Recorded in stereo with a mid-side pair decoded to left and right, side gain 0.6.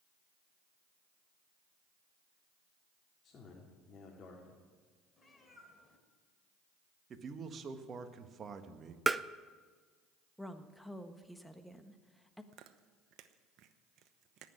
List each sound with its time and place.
3.2 s a man speaking: 40° left, 3 m
5.2 s a cat meowing: 25° left, 2.5 m
7.1 s a man speaking: 35° right, 1.6 m
9.1 s tapping: 15° right, 0.6 m
10.4 s a woman speaking: straight ahead, 1.4 m
12.5 s chewing: 60° right, 1.0 m